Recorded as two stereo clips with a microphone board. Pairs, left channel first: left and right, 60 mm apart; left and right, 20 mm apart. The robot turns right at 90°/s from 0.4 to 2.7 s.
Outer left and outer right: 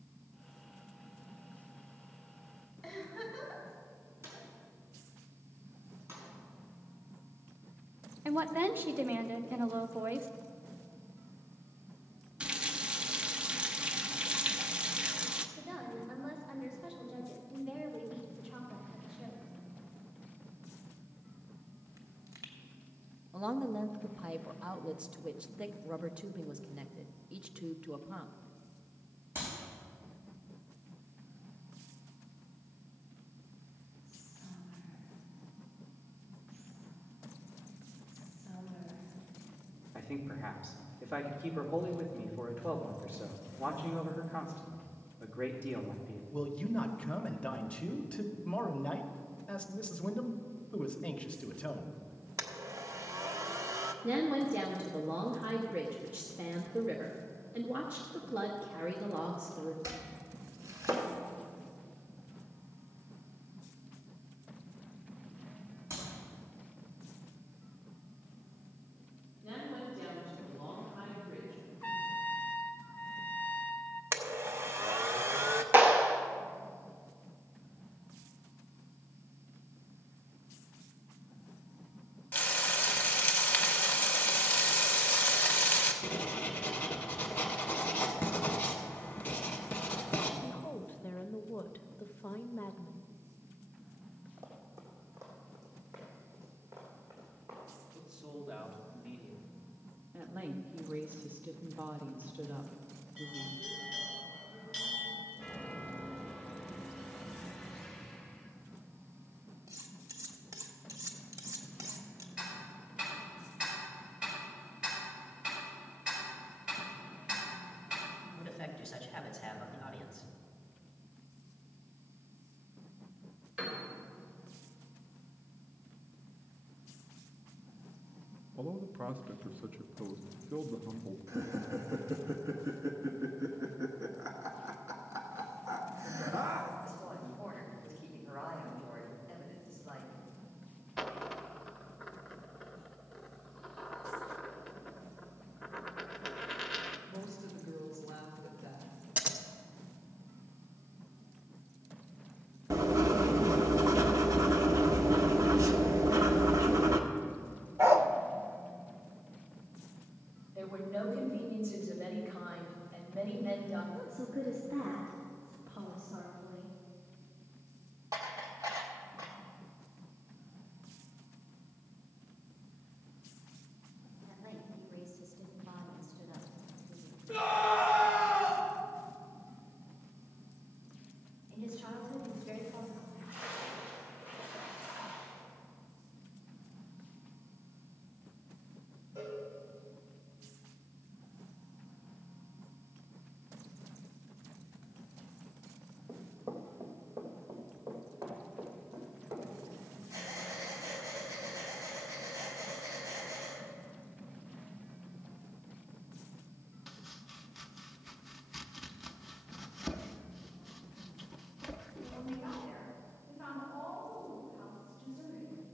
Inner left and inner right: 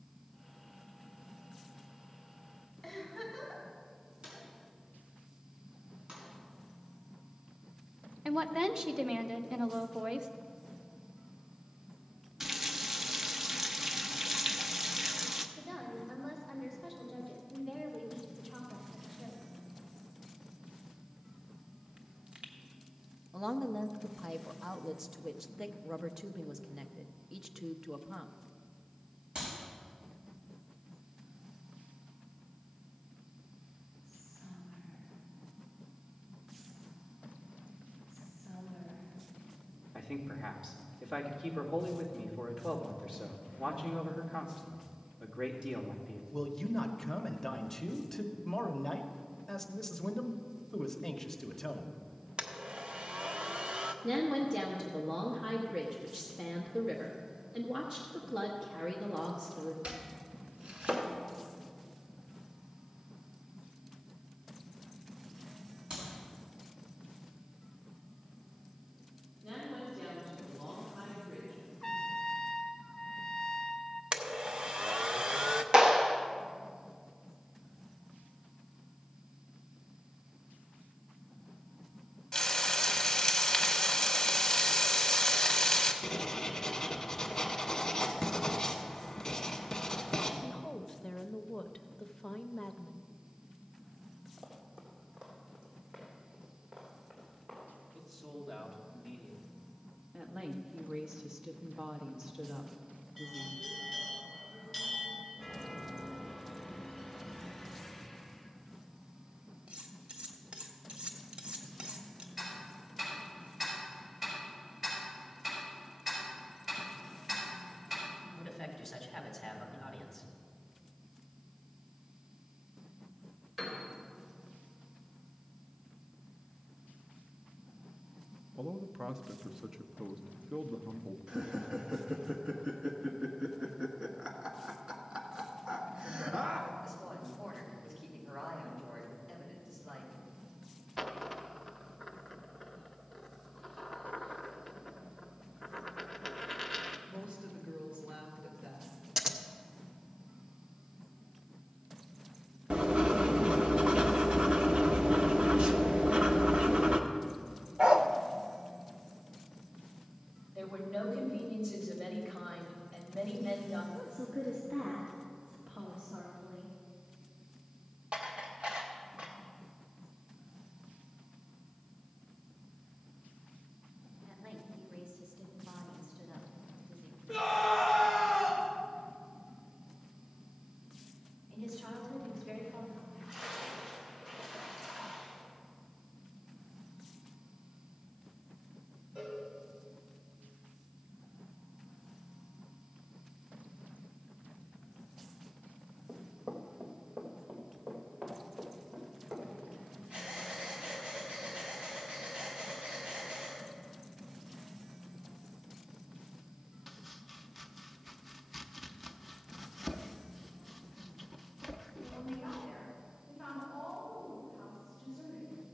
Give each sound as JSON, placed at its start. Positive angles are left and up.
{"t": 2.8, "sound": "a giggle", "side_deg": 0, "distance_m": 2.5}
{"t": 4.2, "sound": "a drawer", "side_deg": -50, "distance_m": 4.5}
{"t": 8.2, "sound": "a woman speaking", "side_deg": -35, "distance_m": 0.6}
{"t": 12.4, "sound": "a running tap", "side_deg": -20, "distance_m": 0.6}
{"t": 15.6, "sound": "a woman speaking", "side_deg": -15, "distance_m": 2.0}
{"t": 22.0, "sound": "a pop", "side_deg": -70, "distance_m": 1.1}
{"t": 23.3, "sound": "a woman speaking", "side_deg": -20, "distance_m": 0.6}
{"t": 29.4, "sound": "a clap", "side_deg": -45, "distance_m": 5.0}
{"t": 34.0, "sound": "whispering", "side_deg": -5, "distance_m": 2.5}
{"t": 39.9, "sound": "a man speaking", "side_deg": -40, "distance_m": 2.0}
{"t": 46.3, "sound": "a man speaking", "side_deg": 20, "distance_m": 0.9}
{"t": 52.4, "sound": "a blender", "side_deg": -60, "distance_m": 0.6}
{"t": 54.0, "sound": "a woman speaking", "side_deg": -25, "distance_m": 1.0}
{"t": 59.8, "sound": "chopping", "side_deg": -75, "distance_m": 1.6}
{"t": 65.9, "sound": "a clap", "side_deg": -50, "distance_m": 4.0}
{"t": 69.4, "sound": "a woman speaking", "side_deg": -30, "distance_m": 2.5}
{"t": 71.8, "sound": "a trumpet", "side_deg": 25, "distance_m": 0.6}
{"t": 74.1, "sound": "a blender", "side_deg": -45, "distance_m": 0.6}
{"t": 75.7, "sound": "a clap", "side_deg": -35, "distance_m": 1.1}
{"t": 82.3, "sound": "frying", "side_deg": 30, "distance_m": 0.9}
{"t": 86.0, "sound": "writing", "side_deg": 35, "distance_m": 1.0}
{"t": 90.4, "sound": "a woman speaking", "side_deg": 35, "distance_m": 0.6}
{"t": 94.4, "sound": "running footsteps", "side_deg": -55, "distance_m": 2.0}
{"t": 98.0, "sound": "a man speaking", "side_deg": -15, "distance_m": 1.5}
{"t": 100.1, "sound": "a woman speaking", "side_deg": -35, "distance_m": 1.0}
{"t": 103.2, "sound": "a bell", "side_deg": -5, "distance_m": 4.5}
{"t": 105.3, "sound": "a chime", "side_deg": 0, "distance_m": 2.0}
{"t": 109.7, "sound": "cutlery clinking", "side_deg": -75, "distance_m": 1.1}
{"t": 112.4, "sound": "ticking", "side_deg": -15, "distance_m": 5.0}
{"t": 118.4, "sound": "a man speaking", "side_deg": 10, "distance_m": 2.0}
{"t": 123.6, "sound": "a piano", "side_deg": -20, "distance_m": 3.5}
{"t": 128.6, "sound": "a man speaking", "side_deg": -25, "distance_m": 0.5}
{"t": 131.3, "sound": "laughter", "side_deg": -60, "distance_m": 1.5}
{"t": 136.8, "sound": "a woman speaking", "side_deg": -40, "distance_m": 4.5}
{"t": 141.0, "sound": "a dropped coin", "side_deg": 0, "distance_m": 0.7}
{"t": 147.1, "sound": "a woman speaking", "side_deg": -75, "distance_m": 2.0}
{"t": 149.2, "sound": "scissors", "side_deg": -25, "distance_m": 0.7}
{"t": 152.7, "sound": "writing", "side_deg": -70, "distance_m": 0.8}
{"t": 157.8, "sound": "a dog barking", "side_deg": -55, "distance_m": 0.8}
{"t": 160.6, "sound": "a woman speaking", "side_deg": -40, "distance_m": 4.0}
{"t": 163.9, "sound": "a woman speaking", "side_deg": -50, "distance_m": 1.5}
{"t": 168.1, "sound": "dishes clattering", "side_deg": -75, "distance_m": 1.5}
{"t": 174.2, "sound": "a woman speaking", "side_deg": -80, "distance_m": 2.5}
{"t": 177.3, "sound": "a scream", "side_deg": -25, "distance_m": 4.0}
{"t": 181.5, "sound": "a woman speaking", "side_deg": -25, "distance_m": 2.5}
{"t": 183.0, "sound": "a splash", "side_deg": -35, "distance_m": 5.0}
{"t": 189.2, "sound": "a cowbell", "side_deg": -55, "distance_m": 3.5}
{"t": 196.1, "sound": "running footsteps", "side_deg": -55, "distance_m": 1.4}
{"t": 200.1, "sound": "breathing", "side_deg": -85, "distance_m": 3.5}
{"t": 206.9, "sound": "chopping", "side_deg": 0, "distance_m": 0.5}
{"t": 212.0, "sound": "a woman speaking", "side_deg": -35, "distance_m": 4.5}